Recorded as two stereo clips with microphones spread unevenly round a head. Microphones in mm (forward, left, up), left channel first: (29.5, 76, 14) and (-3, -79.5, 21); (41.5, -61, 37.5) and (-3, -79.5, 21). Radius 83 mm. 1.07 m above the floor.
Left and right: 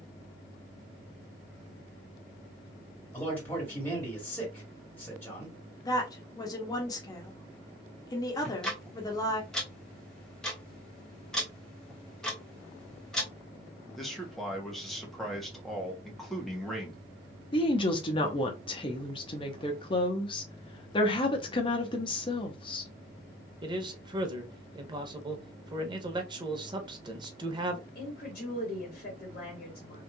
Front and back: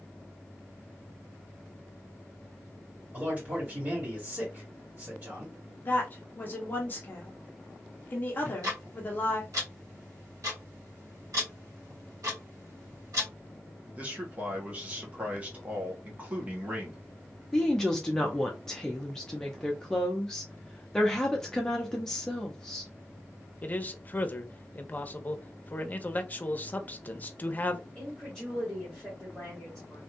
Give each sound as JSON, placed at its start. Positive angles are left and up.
{"t": 3.1, "sound": "a man speaking", "azimuth_deg": 155, "distance_m": 1.9}
{"t": 5.8, "sound": "a woman speaking", "azimuth_deg": 65, "distance_m": 0.7}
{"t": 8.4, "sound": "ticking", "azimuth_deg": 165, "distance_m": 1.1}
{"t": 14.0, "sound": "a man speaking", "azimuth_deg": 165, "distance_m": 1.0}
{"t": 17.5, "sound": "a woman speaking", "azimuth_deg": 120, "distance_m": 0.7}
{"t": 23.6, "sound": "a man speaking", "azimuth_deg": -40, "distance_m": 0.8}
{"t": 27.9, "sound": "a woman speaking", "azimuth_deg": 110, "distance_m": 1.3}